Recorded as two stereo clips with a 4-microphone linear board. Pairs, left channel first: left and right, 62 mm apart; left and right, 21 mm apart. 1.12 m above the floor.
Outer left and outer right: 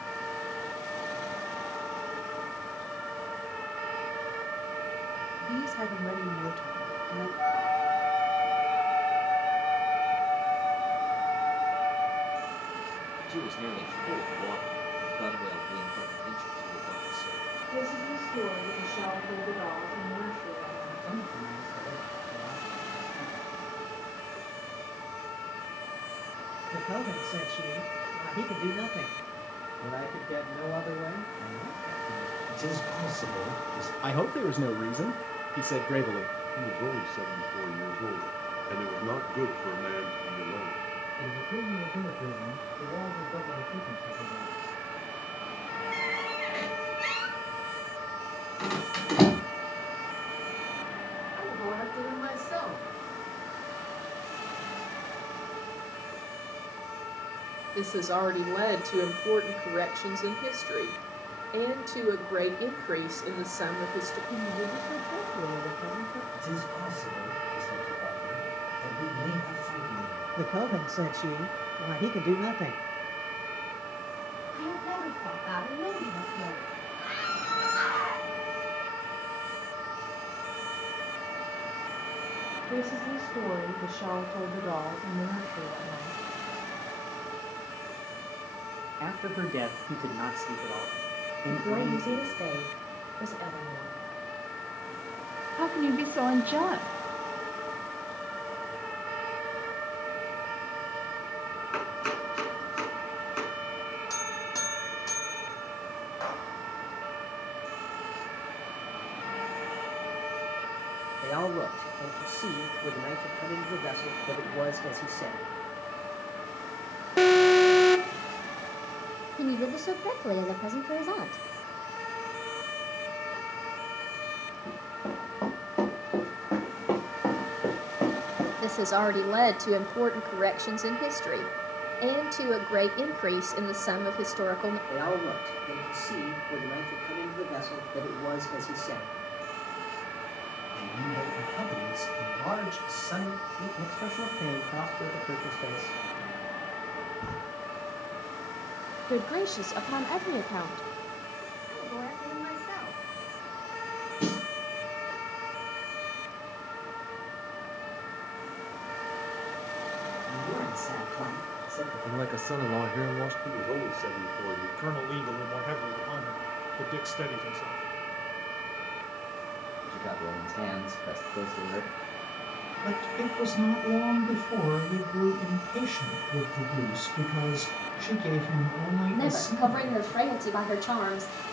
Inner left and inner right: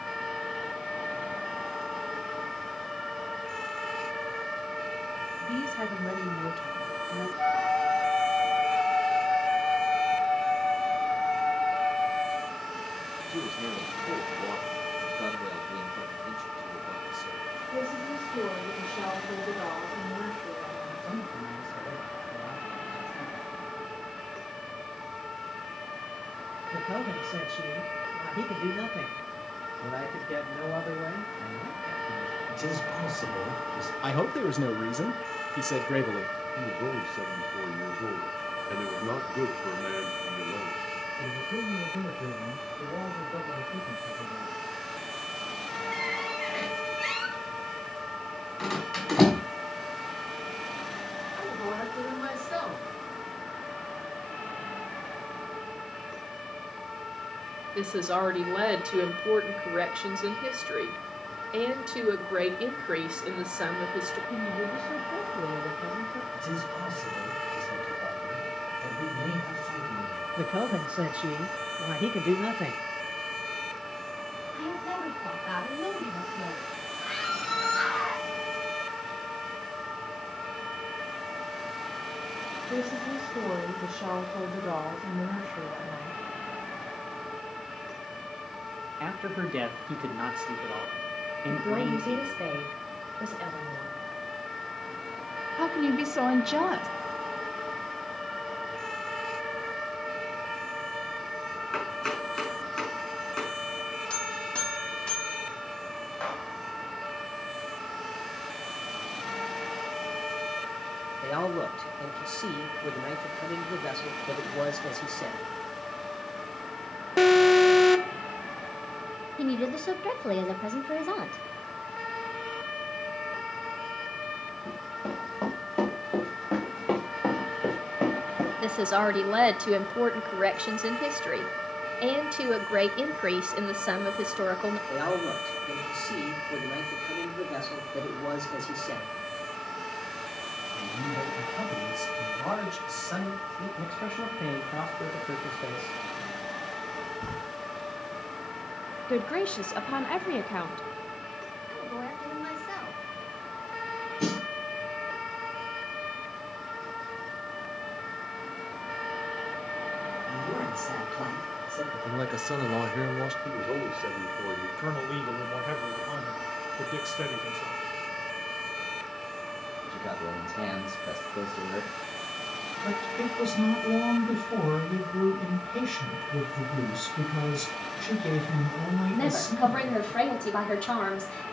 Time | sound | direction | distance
5.4 | a woman speaking | 65° left (ahead or behind) | 1.3 m
7.4 | a flute | 75° left (ahead or behind) | 1.7 m
13.3 | a man speaking | centre (ahead or behind) | 1.2 m
17.7 | a woman speaking | 70° left (ahead or behind) | 3 m
21.0 | a man speaking | 30° left (ahead or behind) | 5 m
26.7 | a man speaking | 5° left (ahead or behind) | 1.3 m
29.8 | a man speaking | 70° left (ahead or behind) | 1.5 m
32.5 | a man speaking | 5° left (ahead or behind) | 2.5 m
34.0 | a man speaking | 25° left (ahead or behind) | 0.8 m
36.6 | a man speaking | 5° right (ahead or behind) | 0.8 m
41.2 | a man speaking | 15° left (ahead or behind) | 4 m
45.9 | a squeak | 10° left (ahead or behind) | 4 m
51.3 | a woman speaking | 35° left (ahead or behind) | 5.5 m
57.8 | a woman speaking | 60° right (ahead or behind) | 1.0 m
64.3 | a woman speaking | 50° left (ahead or behind) | 0.8 m
66.3 | a man speaking | 45° left (ahead or behind) | 6 m
70.4 | a man speaking | 65° right (ahead or behind) | 0.5 m
74.5 | a woman speaking | 35° left (ahead or behind) | 5 m
77.0 | a scream | 20° left (ahead or behind) | 6 m
82.7 | a woman speaking | 10° right (ahead or behind) | 1.8 m
89.0 | a man speaking | 50° right (ahead or behind) | 1.1 m
91.5 | a woman speaking | 50° right (ahead or behind) | 1.8 m
95.6 | a woman speaking | 25° right (ahead or behind) | 0.6 m
101.7 | chopping | 15° left (ahead or behind) | 6 m
104.1 | a buzzer | 70° left (ahead or behind) | 1.9 m
106.2 | a gunshot | 75° left (ahead or behind) | 3 m
111.2 | a man speaking | 35° left (ahead or behind) | 1.3 m
117.2 | an alarm | centre (ahead or behind) | 0.5 m
119.4 | a woman speaking | 60° left (ahead or behind) | 0.9 m
124.7 | running footsteps | 40° left (ahead or behind) | 5 m
128.6 | a woman speaking | 60° right (ahead or behind) | 0.6 m
134.9 | a man speaking | 40° left (ahead or behind) | 2.5 m
140.8 | a man speaking | 10° left (ahead or behind) | 3.5 m
143.8 | a man speaking | 55° left (ahead or behind) | 1.3 m
147.2 | writing | 45° left (ahead or behind) | 1.0 m
149.1 | a woman speaking | 80° left | 0.6 m
151.7 | a woman speaking | 40° left (ahead or behind) | 3 m
154.2 | a snare drum | 20° left (ahead or behind) | 4 m
160.3 | a man speaking | 45° left (ahead or behind) | 5 m
161.9 | a man speaking | 35° right (ahead or behind) | 0.7 m
163.4 | a man speaking | 55° right (ahead or behind) | 1.4 m
164.8 | a man speaking | centre (ahead or behind) | 1.2 m
169.9 | a man speaking | 20° left (ahead or behind) | 1.6 m
172.8 | a woman speaking | 10° left (ahead or behind) | 5.5 m
179.1 | a woman speaking | 80° left | 2.5 m